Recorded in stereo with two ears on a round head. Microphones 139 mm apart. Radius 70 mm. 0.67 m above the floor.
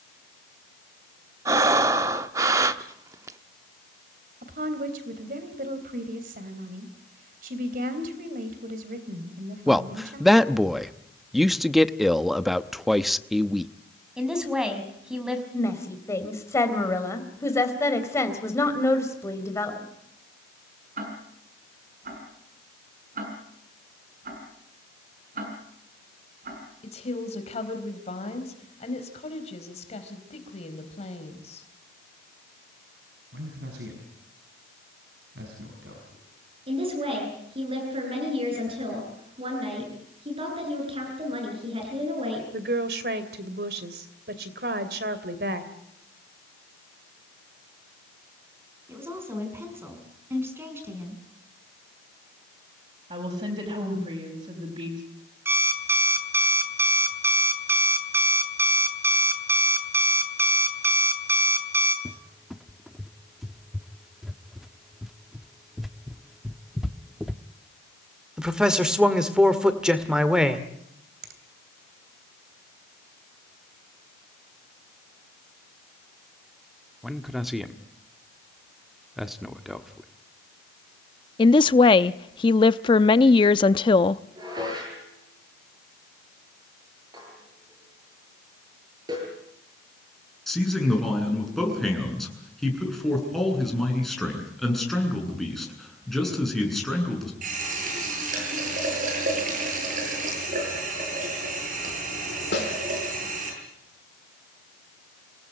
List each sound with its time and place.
1.4 s breathing: 20° right (ahead or behind), 0.7 m
4.4 s a woman speaking: 55° right (ahead or behind), 3.5 m
9.7 s a man speaking: centre (ahead or behind), 0.9 m
14.2 s a woman speaking: 5° right (ahead or behind), 5 m
15.5 s a woman speaking: 20° left (ahead or behind), 4 m
21.0 s ticking: 60° right (ahead or behind), 7 m
26.8 s a woman speaking: 45° left (ahead or behind), 4 m
33.3 s a man speaking: 80° right, 5.5 m
36.7 s a woman speaking: 40° right (ahead or behind), 9.5 m
42.5 s a woman speaking: 65° right (ahead or behind), 3 m
48.9 s a woman speaking: 15° right (ahead or behind), 6.5 m
53.1 s a woman speaking: 35° right (ahead or behind), 5 m
55.5 s an alarm clock: 15° right (ahead or behind), 2.5 m
62.0 s a cupboard door: centre (ahead or behind), 0.7 m
68.4 s a man speaking: 5° right (ahead or behind), 1.9 m
71.2 s a finger snap: 80° right, 3 m
77.0 s a man speaking: centre (ahead or behind), 1.5 m
81.4 s a woman speaking: 30° left (ahead or behind), 0.7 m
84.4 s dishes clattering: 30° right (ahead or behind), 8.5 m
90.5 s a man speaking: centre (ahead or behind), 8 m
97.4 s a running tap: 55° right (ahead or behind), 8.5 m
102.5 s a snare drum: 85° left, 6 m